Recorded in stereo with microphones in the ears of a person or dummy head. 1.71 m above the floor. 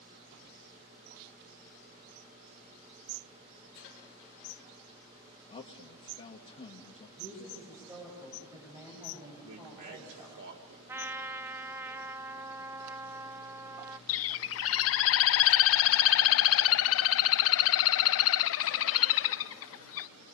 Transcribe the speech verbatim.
Absolutely foul turn. This is historical because the man had been called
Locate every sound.
5.5 s a man speaking: 35° left (ahead or behind), 1.9 m
7.2 s a woman speaking: 20° right (ahead or behind), 8 m
9.4 s a man speaking: 65° right (ahead or behind), 5 m
10.9 s a trumpet: 15° right (ahead or behind), 1.0 m
14.1 s a bird: 75° left (ahead or behind), 0.6 m